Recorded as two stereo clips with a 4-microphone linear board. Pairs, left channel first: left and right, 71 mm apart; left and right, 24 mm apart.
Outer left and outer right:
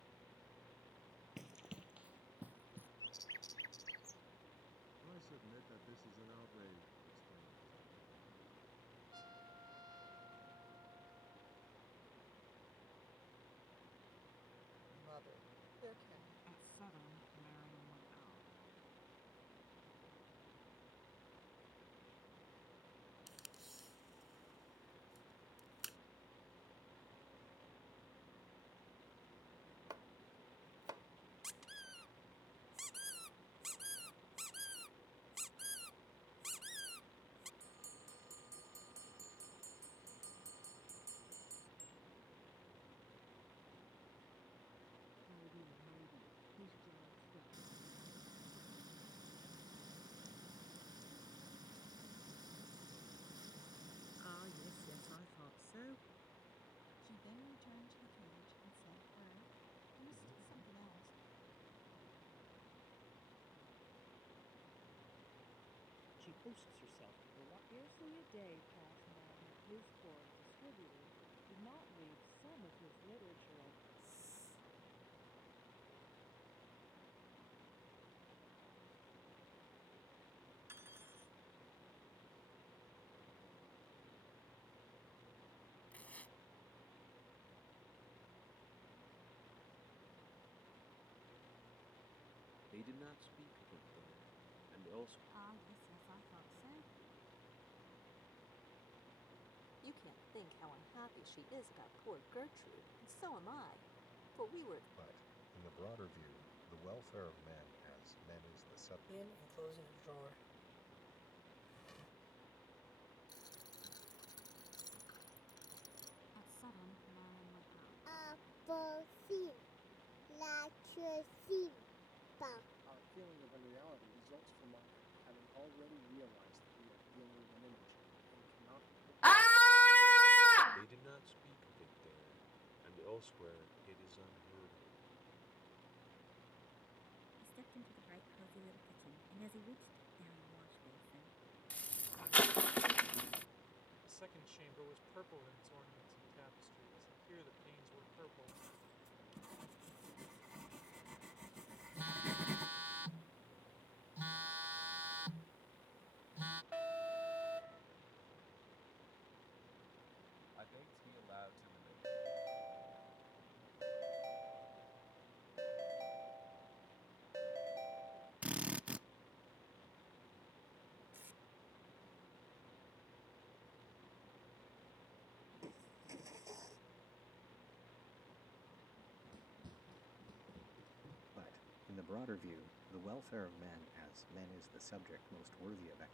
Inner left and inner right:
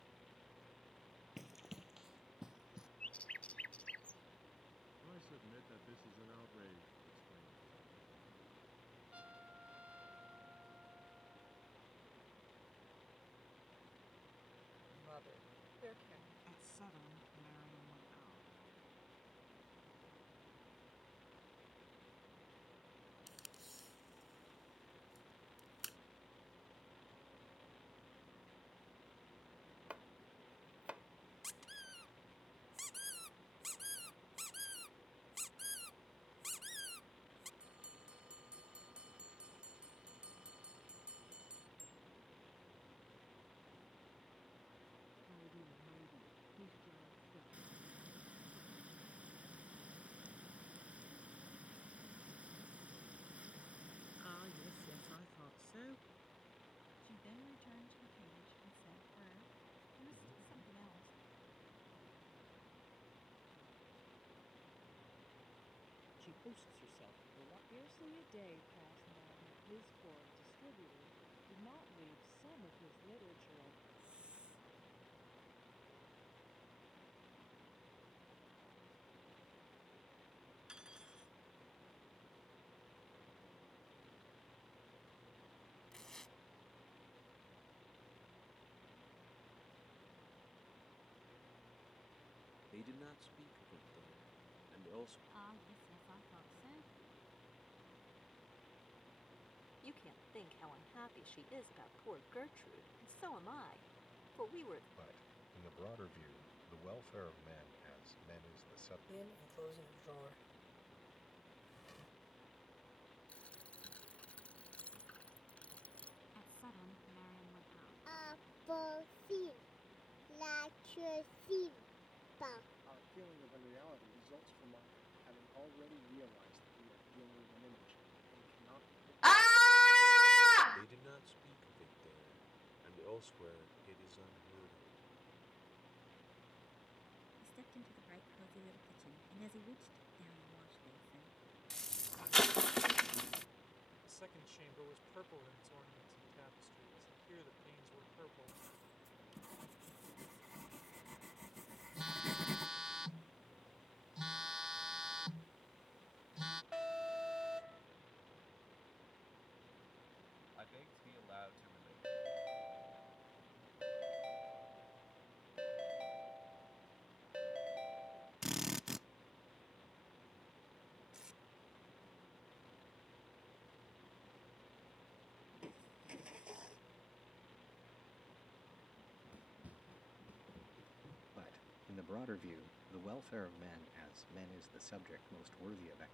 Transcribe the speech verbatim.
must admit that this is an outrage. Mother. Okay. At seven, Marion went out. Ah, yes, yes, I thought so. She then returned to the cage and said, well, you must do something else. She boasts herself. Well, scarcely a day passed by that his fourth distributor did not leave some of his literature. They did not speak of it, though, and also... Ah, yes, yes, I thought so. You can't think how unhappy she is about poor Gertrude, and so am I, for we were... But, in the broader view, the welfare of men as men is the subject... In and closing the drawer. At seven, Marion went out. Apple Latrocine. Our feeling of unreality results from our having already realized that we are dealing with an image and cannot... Ah! They did not speak of it there, and elsewhere it is unheard of. He stepped into the bright, cozy little kitchen, and as he reached down the wash basin... The second chamber was purple in its ornaments and tapestries, and here the panes were purple. I beg to be allowed to relate. But, in the broader view, the welfare of men as men is the subject most worthy of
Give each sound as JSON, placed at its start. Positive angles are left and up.
{"t": 1.4, "sound": "running footsteps", "side_deg": -5}
{"t": 3.0, "sound": "a bird", "side_deg": 60}
{"t": 5.0, "sound": "a man speaking", "side_deg": -55}
{"t": 9.1, "sound": "a trumpet", "side_deg": -80}
{"t": 14.9, "sound": "a woman speaking", "side_deg": -70}
{"t": 16.5, "sound": "a woman speaking", "side_deg": 20}
{"t": 23.3, "sound": "tape being pulled", "side_deg": -5}
{"t": 29.9, "sound": "chopping", "side_deg": -65}
{"t": 31.4, "sound": "a squeak", "side_deg": -5}
{"t": 37.6, "sound": "a bell", "side_deg": -50}
{"t": 41.8, "sound": "a bicycle bell", "side_deg": 10}
{"t": 45.3, "sound": "a woman speaking", "side_deg": -85}
{"t": 47.5, "sound": "frying", "side_deg": -70}
{"t": 54.2, "sound": "a woman speaking", "side_deg": 35}
{"t": 57.0, "sound": "a woman speaking", "side_deg": 80}
{"t": 60.1, "sound": "breathing", "side_deg": -70}
{"t": 66.2, "sound": "a man speaking", "side_deg": 0}
{"t": 67.7, "sound": "a woman speaking", "side_deg": 25}
{"t": 74.0, "sound": "a hiss", "side_deg": -45}
{"t": 80.7, "sound": "cutlery clinking", "side_deg": -35}
{"t": 85.9, "sound": "tearing paper", "side_deg": 20}
{"t": 92.7, "sound": "a man speaking", "side_deg": -20}
{"t": 95.3, "sound": "a woman speaking", "side_deg": -45}
{"t": 99.8, "sound": "a woman speaking", "side_deg": 70}
{"t": 105.0, "sound": "a man speaking", "side_deg": 50}
{"t": 109.1, "sound": "a drawer", "side_deg": 5}
{"t": 113.3, "sound": "a dropped coin", "side_deg": 65}
{"t": 116.3, "sound": "a woman speaking", "side_deg": 65}
{"t": 118.1, "sound": "singing", "side_deg": 45}
{"t": 122.9, "sound": "a man speaking", "side_deg": -55}
{"t": 129.2, "sound": "a scream", "side_deg": 20}
{"t": 130.8, "sound": "a man speaking", "side_deg": 10}
{"t": 137.4, "sound": "a woman speaking", "side_deg": -25}
{"t": 141.7, "sound": "an explosion", "side_deg": 20}
{"t": 144.1, "sound": "a man speaking", "side_deg": -10}
{"t": 148.5, "sound": "writing", "side_deg": -10}
{"t": 152.0, "sound": "a phone buzzing", "side_deg": -25}
{"t": 156.7, "sound": "an alarm", "side_deg": -25}
{"t": 160.6, "sound": "a man speaking", "side_deg": -60}
{"t": 162.0, "sound": "a ringtone", "side_deg": -50}
{"t": 168.4, "sound": "a drill", "side_deg": -20}
{"t": 171.1, "sound": "tape being pulled", "side_deg": -30}
{"t": 175.5, "sound": "crushing", "side_deg": -45}
{"t": 179.0, "sound": "running footsteps", "side_deg": -85}
{"t": 181.3, "sound": "a man speaking", "side_deg": -40}